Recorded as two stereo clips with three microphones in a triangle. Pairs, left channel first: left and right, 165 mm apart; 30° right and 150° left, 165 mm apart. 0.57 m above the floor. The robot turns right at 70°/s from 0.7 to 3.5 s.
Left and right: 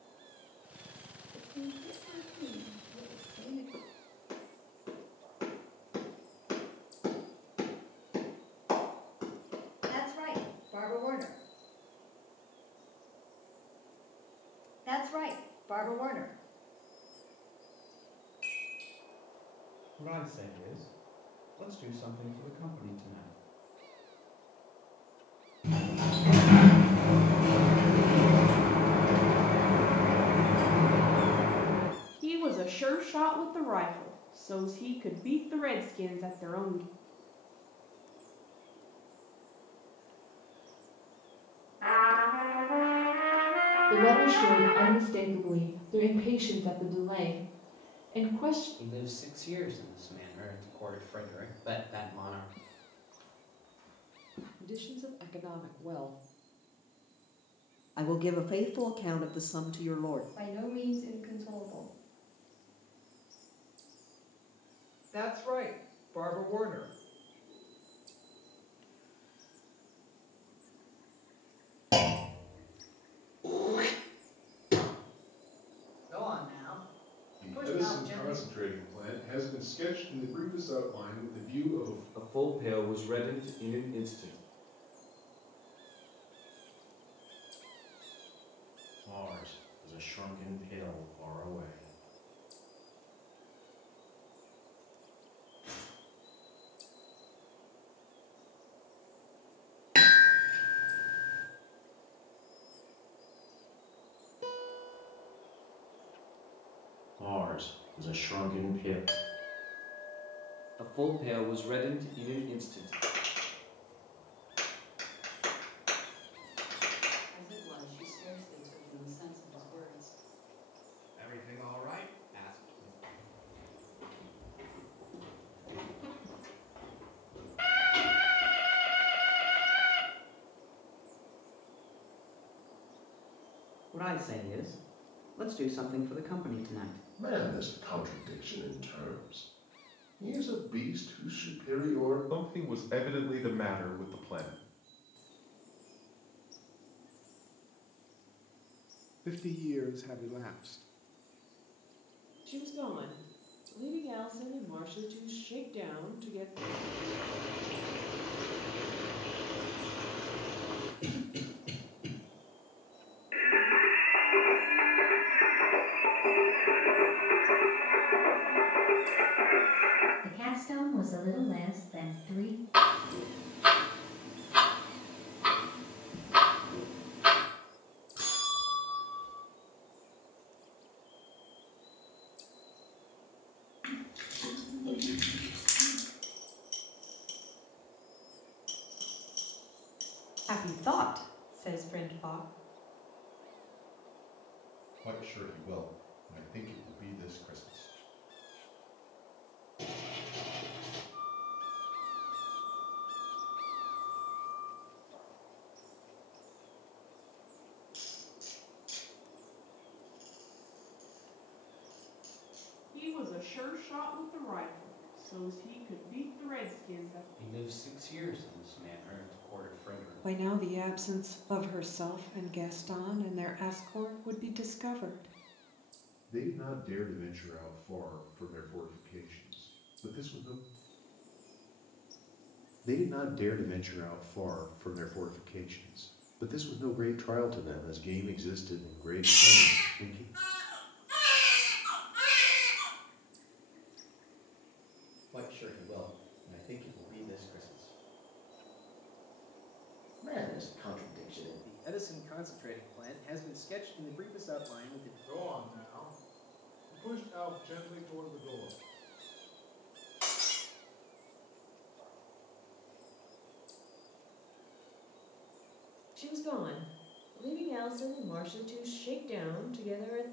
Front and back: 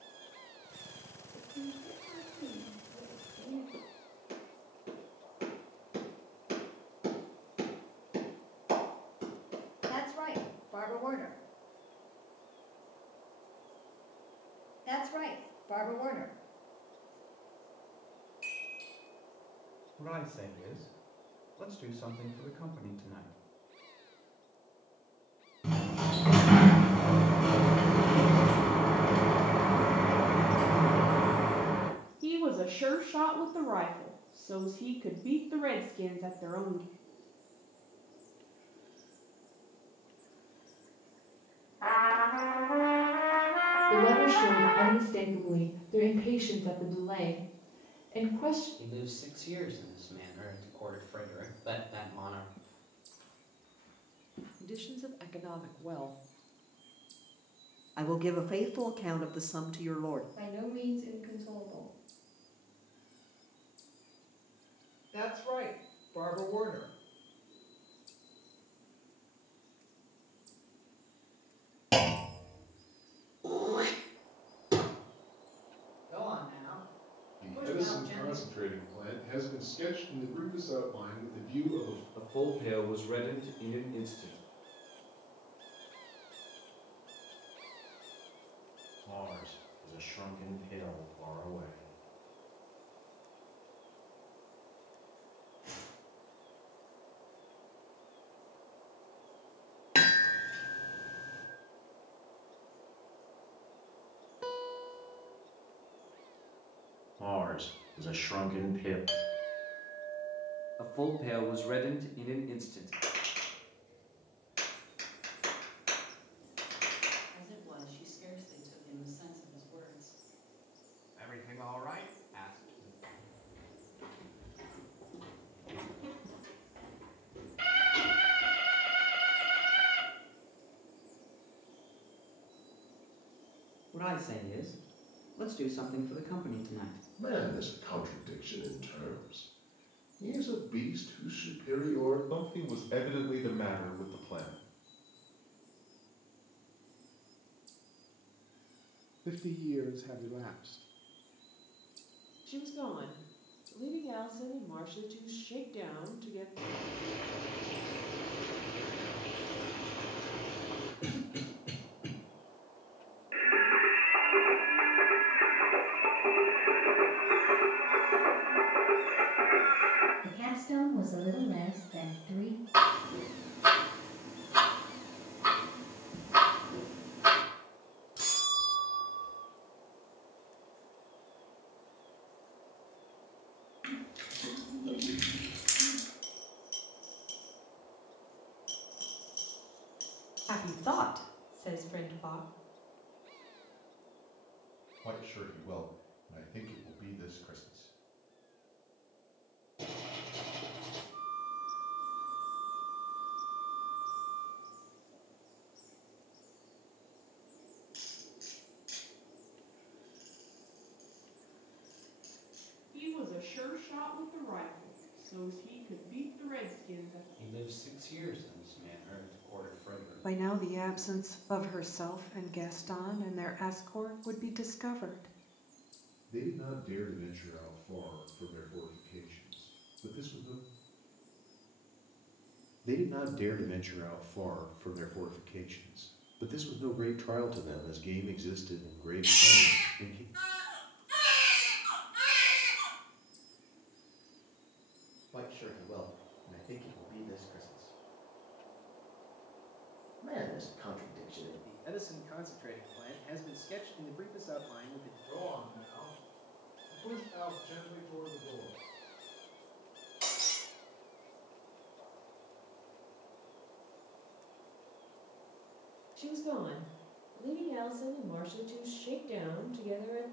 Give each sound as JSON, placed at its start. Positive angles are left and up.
{"t": 1.3, "sound": "a woman speaking", "azimuth_deg": -10, "distance_m": 1.8}
{"t": 3.7, "sound": "a clap", "azimuth_deg": 155, "distance_m": 4.0}
{"t": 9.9, "sound": "a woman speaking", "azimuth_deg": -90, "distance_m": 1.6}
{"t": 14.9, "sound": "a woman speaking", "azimuth_deg": -10, "distance_m": 1.3}
{"t": 18.4, "sound": "a chime", "azimuth_deg": 175, "distance_m": 3.5}
{"t": 20.0, "sound": "a man speaking", "azimuth_deg": -115, "distance_m": 1.9}
{"t": 25.6, "sound": "a sliding door", "azimuth_deg": -115, "distance_m": 1.2}
{"t": 32.2, "sound": "a woman speaking", "azimuth_deg": -175, "distance_m": 0.7}
{"t": 41.8, "sound": "a trumpet", "azimuth_deg": -95, "distance_m": 1.5}
{"t": 43.9, "sound": "a woman speaking", "azimuth_deg": -40, "distance_m": 1.8}
{"t": 48.8, "sound": "a man speaking", "azimuth_deg": -155, "distance_m": 2.0}
{"t": 52.6, "sound": "footsteps", "azimuth_deg": -30, "distance_m": 1.0}
{"t": 54.6, "sound": "a woman speaking", "azimuth_deg": -125, "distance_m": 0.9}
{"t": 58.0, "sound": "a woman speaking", "azimuth_deg": 70, "distance_m": 0.7}
{"t": 60.4, "sound": "a woman speaking", "azimuth_deg": 165, "distance_m": 2.5}
{"t": 65.1, "sound": "a woman speaking", "azimuth_deg": -10, "distance_m": 2.0}
{"t": 71.9, "sound": "a clunk", "azimuth_deg": -115, "distance_m": 0.6}
{"t": 73.4, "sound": "throat clearing", "azimuth_deg": 90, "distance_m": 0.9}
{"t": 76.1, "sound": "a man speaking", "azimuth_deg": -175, "distance_m": 3.5}
{"t": 77.4, "sound": "a man speaking", "azimuth_deg": -165, "distance_m": 2.5}
{"t": 82.2, "sound": "a man speaking", "azimuth_deg": -20, "distance_m": 2.0}
{"t": 89.0, "sound": "a man speaking", "azimuth_deg": -55, "distance_m": 2.5}
{"t": 95.6, "sound": "a whoosh", "azimuth_deg": 170, "distance_m": 1.9}
{"t": 100.0, "sound": "a chime", "azimuth_deg": -70, "distance_m": 1.1}
{"t": 104.4, "sound": "a guitar", "azimuth_deg": -125, "distance_m": 0.6}
{"t": 107.2, "sound": "a man speaking", "azimuth_deg": -120, "distance_m": 1.2}
{"t": 109.1, "sound": "a clink", "azimuth_deg": 15, "distance_m": 0.7}
{"t": 110.8, "sound": "a man speaking", "azimuth_deg": -90, "distance_m": 1.2}
{"t": 112.9, "sound": "tapping", "azimuth_deg": 155, "distance_m": 4.0}
{"t": 117.3, "sound": "a woman speaking", "azimuth_deg": 165, "distance_m": 4.0}
{"t": 121.2, "sound": "a man speaking", "azimuth_deg": -110, "distance_m": 2.0}
{"t": 123.0, "sound": "footsteps", "azimuth_deg": -45, "distance_m": 3.5}
{"t": 127.6, "sound": "a scream", "azimuth_deg": 165, "distance_m": 1.8}
{"t": 133.9, "sound": "a man speaking", "azimuth_deg": -10, "distance_m": 1.5}
{"t": 137.2, "sound": "a man speaking", "azimuth_deg": -35, "distance_m": 3.0}
{"t": 142.3, "sound": "a man speaking", "azimuth_deg": -15, "distance_m": 2.5}
{"t": 149.2, "sound": "a man speaking", "azimuth_deg": 180, "distance_m": 0.7}
{"t": 152.5, "sound": "a woman speaking", "azimuth_deg": -70, "distance_m": 1.0}
{"t": 156.6, "sound": "boiling", "azimuth_deg": -5, "distance_m": 2.0}
{"t": 161.0, "sound": "a cough", "azimuth_deg": -105, "distance_m": 2.0}
{"t": 163.3, "sound": "singing", "azimuth_deg": 115, "distance_m": 0.8}
{"t": 170.2, "sound": "a woman speaking", "azimuth_deg": 175, "distance_m": 3.0}
{"t": 172.7, "sound": "ticking", "azimuth_deg": -160, "distance_m": 0.9}
{"t": 178.2, "sound": "a bell", "azimuth_deg": -10, "distance_m": 1.8}
{"t": 183.8, "sound": "crushing", "azimuth_deg": 165, "distance_m": 1.7}
{"t": 186.2, "sound": "a dropped coin", "azimuth_deg": -40, "distance_m": 2.0}
{"t": 190.5, "sound": "a woman speaking", "azimuth_deg": 20, "distance_m": 1.4}
{"t": 195.0, "sound": "a man speaking", "azimuth_deg": -75, "distance_m": 2.5}
{"t": 199.8, "sound": "writing", "azimuth_deg": -155, "distance_m": 2.0}
{"t": 201.1, "sound": "a flute", "azimuth_deg": -170, "distance_m": 1.1}
{"t": 207.9, "sound": "cutlery clinking", "azimuth_deg": 145, "distance_m": 4.0}
{"t": 212.9, "sound": "a woman speaking", "azimuth_deg": 160, "distance_m": 4.0}
{"t": 217.4, "sound": "a man speaking", "azimuth_deg": -175, "distance_m": 3.0}
{"t": 220.2, "sound": "a woman speaking", "azimuth_deg": -95, "distance_m": 0.7}
{"t": 226.3, "sound": "a man speaking", "azimuth_deg": 155, "distance_m": 4.0}
{"t": 229.5, "sound": "dripping", "azimuth_deg": 160, "distance_m": 1.0}
{"t": 232.8, "sound": "a man speaking", "azimuth_deg": 130, "distance_m": 1.1}
{"t": 239.2, "sound": "a baby crying", "azimuth_deg": 165, "distance_m": 3.0}
{"t": 245.3, "sound": "a man speaking", "azimuth_deg": -45, "distance_m": 1.7}
{"t": 250.2, "sound": "a man speaking", "azimuth_deg": -170, "distance_m": 1.3}
{"t": 251.7, "sound": "a man speaking", "azimuth_deg": 30, "distance_m": 1.0}
{"t": 255.3, "sound": "a man speaking", "azimuth_deg": -10, "distance_m": 1.6}
{"t": 260.2, "sound": "breaking glass", "azimuth_deg": 165, "distance_m": 3.0}
{"t": 266.2, "sound": "a woman speaking", "azimuth_deg": -175, "distance_m": 2.0}